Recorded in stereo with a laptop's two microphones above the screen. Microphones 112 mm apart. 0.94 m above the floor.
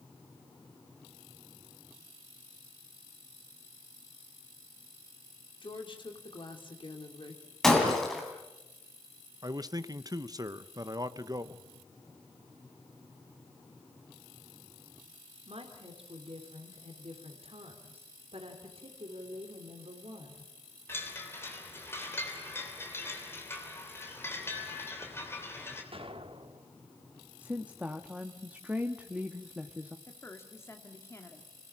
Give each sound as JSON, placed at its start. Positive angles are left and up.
{"t": 5.6, "sound": "a woman speaking", "side_deg": 50, "distance_m": 2.5}
{"t": 7.6, "sound": "breaking glass", "side_deg": 5, "distance_m": 2.5}
{"t": 9.4, "sound": "a man speaking", "side_deg": -35, "distance_m": 0.7}
{"t": 15.5, "sound": "a woman speaking", "side_deg": -70, "distance_m": 3.0}
{"t": 20.9, "sound": "a chime", "side_deg": 25, "distance_m": 3.0}
{"t": 25.9, "sound": "an explosion", "side_deg": -60, "distance_m": 1.1}
{"t": 27.4, "sound": "a woman speaking", "side_deg": -15, "distance_m": 1.3}
{"t": 30.1, "sound": "a woman speaking", "side_deg": 25, "distance_m": 1.9}